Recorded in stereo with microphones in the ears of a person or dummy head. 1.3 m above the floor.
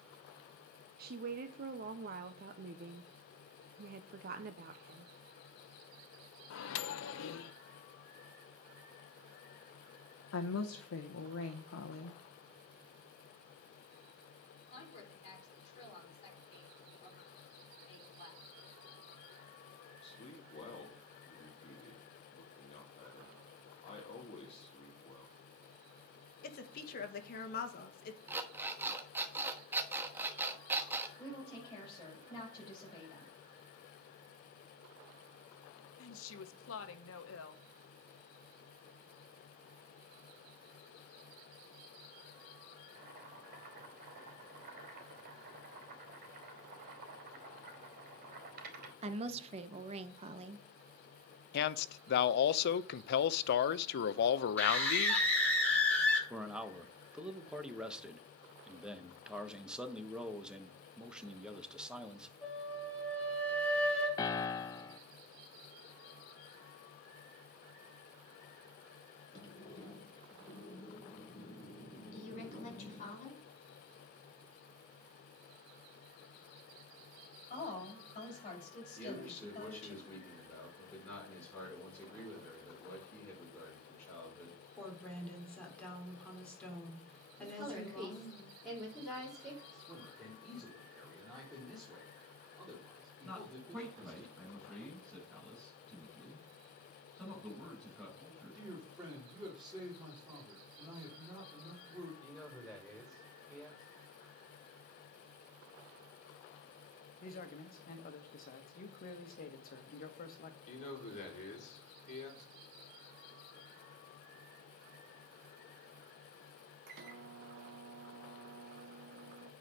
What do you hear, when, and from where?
1.0 s a woman speaking: 50° right (ahead or behind), 0.5 m
6.5 s a microwave: 85° left, 0.7 m
10.3 s a woman speaking: 75° left (ahead or behind), 0.9 m
14.7 s a woman speaking: 40° left (ahead or behind), 5 m
20.0 s a man speaking: 35° left (ahead or behind), 2 m
26.4 s a woman speaking: 60° left (ahead or behind), 1.6 m
28.3 s an alarm clock: 5° right (ahead or behind), 1.1 m
31.2 s a woman speaking: 25° left (ahead or behind), 5 m
36.0 s a woman speaking: 80° left, 1.2 m
43.0 s boiling: 50° right (ahead or behind), 3 m
49.0 s a woman speaking: 30° right (ahead or behind), 0.9 m
51.5 s a man speaking: 70° left (ahead or behind), 0.7 m
54.6 s a scream: 15° left (ahead or behind), 5 m
56.3 s a man speaking: centre (ahead or behind), 1.1 m
62.4 s a flute: 15° left (ahead or behind), 3.5 m
64.2 s a piano: 25° left (ahead or behind), 0.5 m
69.3 s a sliding door: 30° left (ahead or behind), 3.5 m
72.1 s a woman speaking: 50° left (ahead or behind), 5.5 m
77.5 s a woman speaking: 45° left (ahead or behind), 6 m
79.0 s a man speaking: 15° left (ahead or behind), 6.5 m
84.8 s a woman speaking: 15° left (ahead or behind), 3.5 m
87.4 s a woman speaking: centre (ahead or behind), 3.5 m
89.7 s a man speaking: 10° left (ahead or behind), 3 m
93.2 s a man speaking: 10° left (ahead or behind), 6 m
98.5 s a man speaking: centre (ahead or behind), 3 m
102.2 s a man speaking: 5° right (ahead or behind), 2.5 m
107.2 s a man speaking: 40° left (ahead or behind), 1.1 m
110.7 s a man speaking: 50° left (ahead or behind), 3.5 m
116.9 s a microwave: 50° right (ahead or behind), 0.7 m